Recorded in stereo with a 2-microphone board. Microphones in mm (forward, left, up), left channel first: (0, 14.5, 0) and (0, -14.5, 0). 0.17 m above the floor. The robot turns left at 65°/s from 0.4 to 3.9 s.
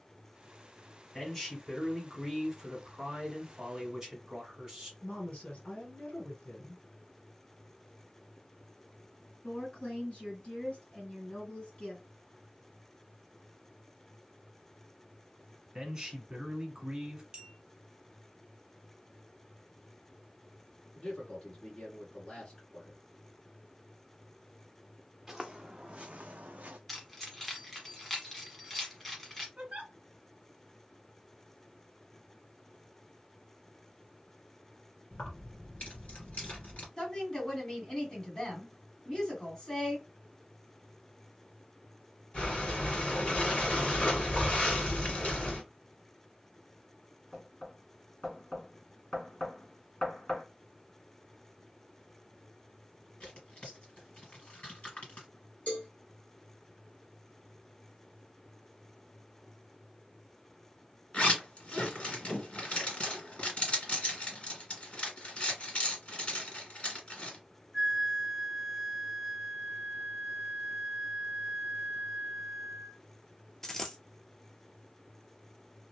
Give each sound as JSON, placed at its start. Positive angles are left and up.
{"t": 1.1, "sound": "a man speaking", "side_deg": 15, "distance_m": 1.4}
{"t": 5.0, "sound": "a woman speaking", "side_deg": 50, "distance_m": 2.0}
{"t": 9.4, "sound": "a woman speaking", "side_deg": 45, "distance_m": 2.5}
{"t": 15.7, "sound": "a man speaking", "side_deg": -25, "distance_m": 1.3}
{"t": 17.3, "sound": "a clink", "side_deg": -30, "distance_m": 0.9}
{"t": 20.9, "sound": "a man speaking", "side_deg": 25, "distance_m": 1.8}
{"t": 25.3, "sound": "footsteps", "side_deg": -10, "distance_m": 0.8}
{"t": 26.9, "sound": "keys jangling", "side_deg": 10, "distance_m": 1.1}
{"t": 29.6, "sound": "a giggle", "side_deg": -50, "distance_m": 1.1}
{"t": 35.1, "sound": "keys jangling", "side_deg": 60, "distance_m": 1.8}
{"t": 37.0, "sound": "a woman speaking", "side_deg": 20, "distance_m": 1.6}
{"t": 42.3, "sound": "breathing", "side_deg": 40, "distance_m": 1.9}
{"t": 47.3, "sound": "knocking", "side_deg": 35, "distance_m": 1.6}
{"t": 53.2, "sound": "tearing paper", "side_deg": 50, "distance_m": 2.0}
{"t": 55.7, "sound": "a cowbell", "side_deg": 40, "distance_m": 1.6}
{"t": 61.1, "sound": "a zipper", "side_deg": 40, "distance_m": 2.0}
{"t": 67.7, "sound": "a flute", "side_deg": -15, "distance_m": 1.8}
{"t": 73.6, "sound": "a dropped coin", "side_deg": 15, "distance_m": 0.6}